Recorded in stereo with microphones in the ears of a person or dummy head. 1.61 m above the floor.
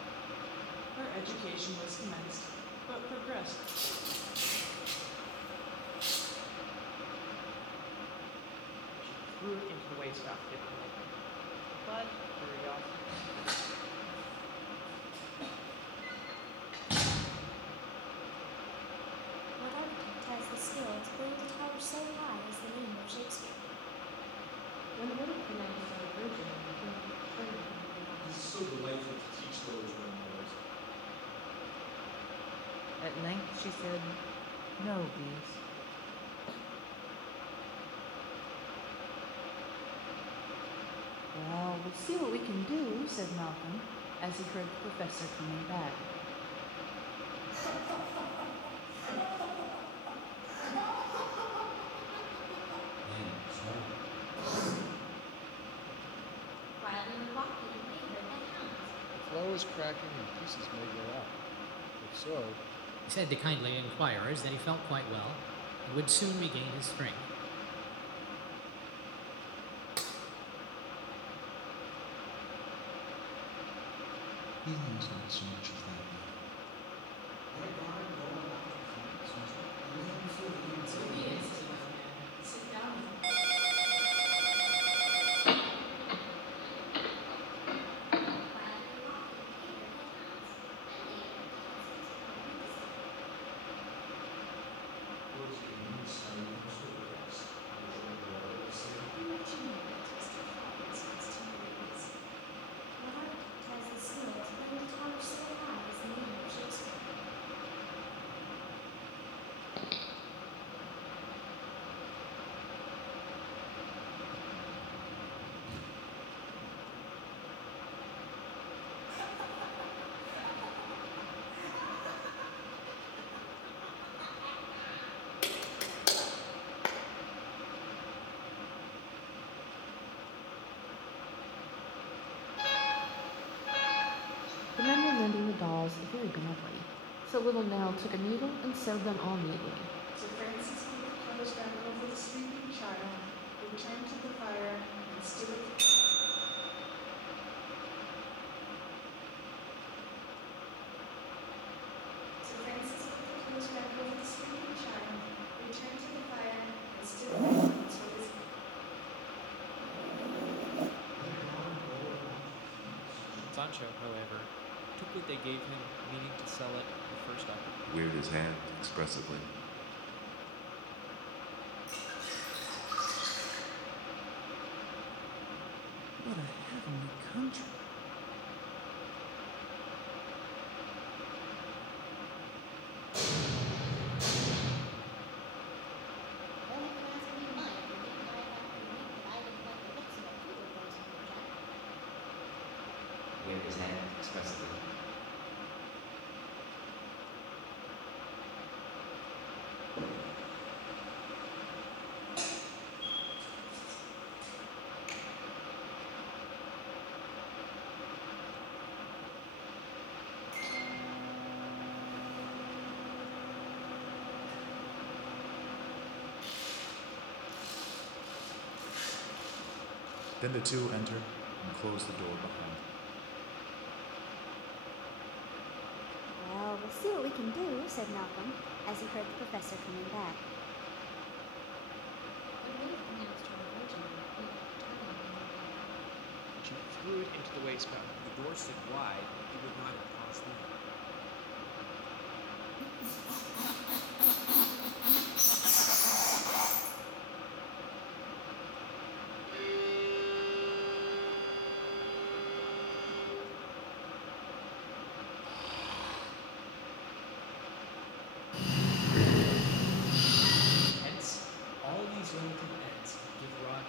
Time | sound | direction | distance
1.0 | a woman speaking | 5° right (ahead or behind) | 2.0 m
3.6 | tape being pulled | 25° right (ahead or behind) | 2 m
9.0 | a woman speaking | 5° right (ahead or behind) | 1.1 m
13.1 | a dog barking | 5° right (ahead or behind) | 1.1 m
19.6 | a woman speaking | 30° right (ahead or behind) | 1.1 m
25.0 | a woman speaking | 5° left (ahead or behind) | 2.0 m
28.2 | a man speaking | 10° right (ahead or behind) | 8 m
33.0 | a woman speaking | 10° left (ahead or behind) | 0.6 m
36.5 | a snare drum | 20° left (ahead or behind) | 0.9 m
41.3 | a woman speaking | 10° left (ahead or behind) | 0.9 m
47.5 | laughter | 40° right (ahead or behind) | 5 m
53.0 | a man speaking | 35° right (ahead or behind) | 6 m
54.4 | writing | 40° right (ahead or behind) | 3.5 m
56.8 | a woman speaking | 10° left (ahead or behind) | 2.5 m
59.1 | a man speaking | 20° left (ahead or behind) | 0.6 m
63.1 | a man speaking | 60° right (ahead or behind) | 0.8 m
70.0 | tapping | 50° right (ahead or behind) | 1.7 m
74.7 | a man speaking | 50° left (ahead or behind) | 1.2 m
77.5 | a man speaking | 5° right (ahead or behind) | 5.5 m
80.9 | a woman speaking | 50° right (ahead or behind) | 7.5 m
83.2 | a ringtone | 20° right (ahead or behind) | 0.5 m
85.5 | a door slam | 45° left (ahead or behind) | 1.0 m
88.5 | a woman speaking | 70° right (ahead or behind) | 5 m
95.3 | a man speaking | 20° right (ahead or behind) | 6.5 m
99.1 | a woman speaking | 45° right (ahead or behind) | 4.5 m
103.0 | a woman speaking | 65° right (ahead or behind) | 2.0 m
109.8 | breathing | 25° left (ahead or behind) | 0.8 m
115.7 | a thud | 20° right (ahead or behind) | 2.0 m
119.1 | laughter | 35° right (ahead or behind) | 3 m
125.4 | a clap | 70° left (ahead or behind) | 2 m
126.8 | a clap | 25° left (ahead or behind) | 1.0 m
132.6 | an alarm | 35° left (ahead or behind) | 2 m
134.8 | a woman speaking | 15° left (ahead or behind) | 0.7 m
140.2 | a woman speaking | 5° right (ahead or behind) | 3 m
145.8 | a bell | 50° right (ahead or behind) | 2.5 m
152.4 | a woman speaking | 45° right (ahead or behind) | 8 m
157.3 | a zipper | 35° right (ahead or behind) | 0.6 m
161.1 | a man speaking | 25° right (ahead or behind) | 5 m
163.5 | a man speaking | 40° right (ahead or behind) | 0.5 m
167.9 | a man speaking | 55° right (ahead or behind) | 0.9 m
171.9 | dripping | 15° right (ahead or behind) | 5 m
176.2 | a woman speaking | 60° right (ahead or behind) | 0.5 m
183.1 | an explosion | 25° right (ahead or behind) | 7 m
186.7 | a woman speaking | 30° right (ahead or behind) | 1.6 m
193.4 | a man speaking | 20° right (ahead or behind) | 2.5 m
200.0 | a crack | 25° right (ahead or behind) | 4 m
205.1 | a finger snap | 40° left (ahead or behind) | 2 m
210.5 | a microwave | 35° right (ahead or behind) | 1.9 m
216.4 | crushing | 30° left (ahead or behind) | 2.5 m
220.4 | a man speaking | 50° right (ahead or behind) | 0.9 m
226.4 | a woman speaking | 15° left (ahead or behind) | 0.6 m
232.6 | a woman speaking | 75° left (ahead or behind) | 1.6 m
236.6 | a woman speaking | 55° right (ahead or behind) | 0.8 m
238.2 | a man speaking | 40° left (ahead or behind) | 0.6 m
242.8 | a squeak | 25° left (ahead or behind) | 1.3 m
249.5 | a violin | 65° right (ahead or behind) | 4 m
255.4 | snoring | 10° right (ahead or behind) | 3 m
258.5 | breathing | 65° left (ahead or behind) | 1.0 m
261.0 | a man speaking | 35° left (ahead or behind) | 1.3 m